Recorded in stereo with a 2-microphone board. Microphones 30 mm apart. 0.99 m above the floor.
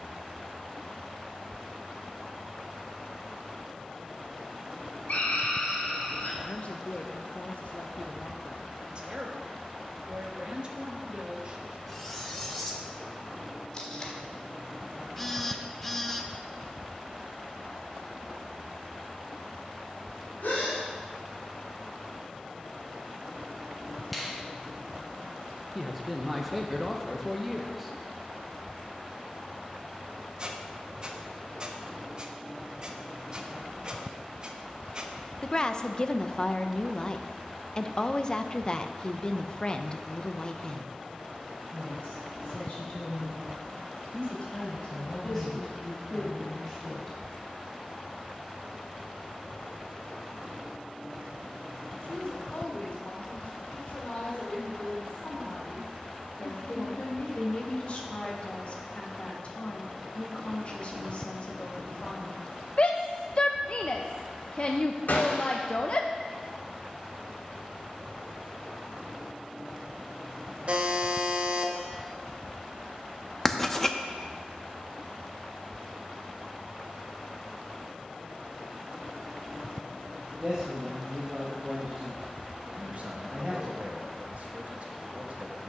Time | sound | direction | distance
5.1 | a scream | 70° left (ahead or behind) | 2.5 m
6.4 | a woman speaking | 50° left (ahead or behind) | 0.6 m
8.8 | a woman speaking | 40° right (ahead or behind) | 1.3 m
11.9 | cutlery clinking | 10° left (ahead or behind) | 1.7 m
13.7 | tape being pulled | 25° left (ahead or behind) | 1.5 m
15.2 | a phone buzzing | 10° left (ahead or behind) | 0.8 m
20.4 | a gasp | 70° left (ahead or behind) | 3.5 m
24.1 | a finger snap | centre (ahead or behind) | 1.4 m
25.8 | a man speaking | 5° right (ahead or behind) | 1.0 m
30.4 | a squeak | 30° right (ahead or behind) | 0.9 m
35.4 | a woman speaking | 25° left (ahead or behind) | 0.5 m
41.7 | a woman speaking | 40° left (ahead or behind) | 4.5 m
45.2 | a woman speaking | 5° left (ahead or behind) | 2.5 m
52.0 | a woman speaking | 50° left (ahead or behind) | 3.5 m
56.4 | a woman speaking | 40° left (ahead or behind) | 1.8 m
62.8 | a shout | 40° left (ahead or behind) | 0.5 m
65.1 | a gunshot | 85° left | 2.0 m
70.7 | a buzzer | 50° right (ahead or behind) | 1.3 m
73.5 | writing | 15° left (ahead or behind) | 0.7 m
80.4 | a man speaking | 25° right (ahead or behind) | 1.2 m
82.7 | a man speaking | 55° right (ahead or behind) | 1.6 m